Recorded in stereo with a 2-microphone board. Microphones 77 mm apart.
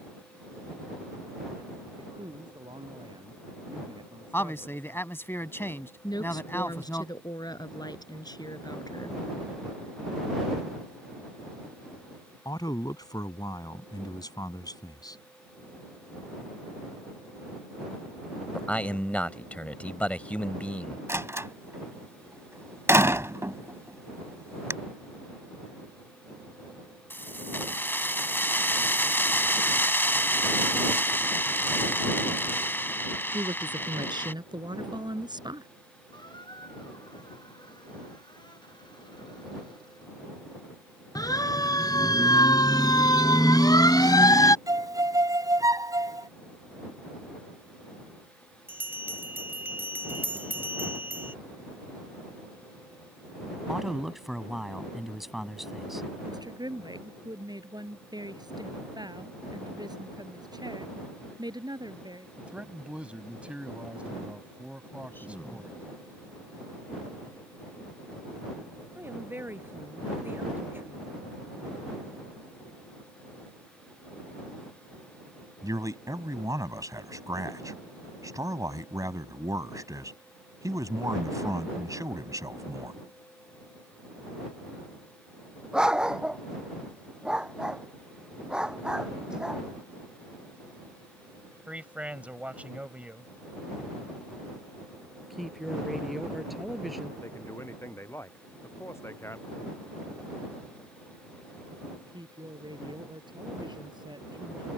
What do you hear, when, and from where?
2.0 s a man speaking: 85° right
4.3 s a man speaking: 30° left (ahead or behind)
6.0 s a woman speaking: 60° left (ahead or behind)
12.4 s a man speaking: 60° left (ahead or behind)
18.5 s a man speaking: 15° left (ahead or behind)
21.1 s a door slam: 35° right (ahead or behind)
27.1 s keys jangling: 30° left (ahead or behind)
33.3 s a woman speaking: 70° right (ahead or behind)
36.1 s a squeak: 75° left (ahead or behind)
41.1 s a siren: 50° left (ahead or behind)
44.7 s a violin: 50° right (ahead or behind)
48.7 s a bell: 25° right (ahead or behind)
53.7 s a man speaking: 5° right (ahead or behind)
56.2 s a woman speaking: 60° right (ahead or behind)
62.4 s a man speaking: 15° right (ahead or behind)
65.1 s a man speaking: 25° left (ahead or behind)
69.0 s a woman speaking: 25° right (ahead or behind)
75.6 s a man speaking: 50° right (ahead or behind)
85.7 s a dog barking: 10° right (ahead or behind)
91.7 s a man speaking: 20° right (ahead or behind)
95.3 s a woman speaking: centre (ahead or behind)
97.2 s a man speaking: 35° left (ahead or behind)
102.1 s a woman speaking: 75° right (ahead or behind)